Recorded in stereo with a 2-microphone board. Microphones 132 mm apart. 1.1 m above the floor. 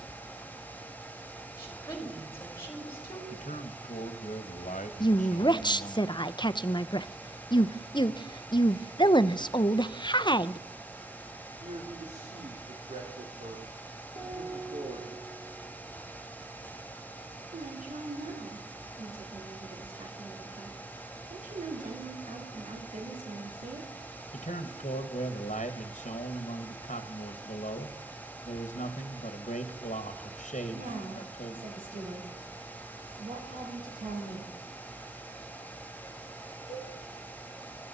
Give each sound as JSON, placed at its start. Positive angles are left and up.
{"t": 1.6, "sound": "a woman speaking", "side_deg": 20, "distance_m": 4.0}
{"t": 3.3, "sound": "a man speaking", "side_deg": 70, "distance_m": 1.2}
{"t": 5.0, "sound": "a woman speaking", "side_deg": 35, "distance_m": 0.6}
{"t": 11.6, "sound": "a man speaking", "side_deg": -65, "distance_m": 2.5}
{"t": 14.2, "sound": "a piano", "side_deg": -40, "distance_m": 5.0}
{"t": 17.5, "sound": "a woman speaking", "side_deg": -80, "distance_m": 3.5}
{"t": 24.3, "sound": "a man speaking", "side_deg": 65, "distance_m": 1.2}
{"t": 30.7, "sound": "a woman speaking", "side_deg": -90, "distance_m": 5.0}
{"t": 36.7, "sound": "a cowbell", "side_deg": -80, "distance_m": 7.5}